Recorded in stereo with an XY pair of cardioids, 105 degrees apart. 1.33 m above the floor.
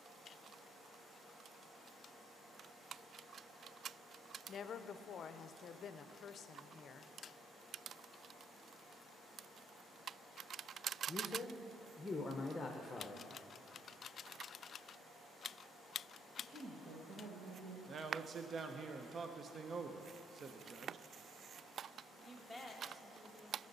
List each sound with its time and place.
4.5 s a woman speaking: 55° left, 0.5 m
11.1 s a man speaking: 25° left, 0.8 m
16.4 s a woman speaking: 55° right, 1.5 m
17.9 s a man speaking: 40° right, 0.6 m
22.2 s a woman speaking: 10° right, 1.4 m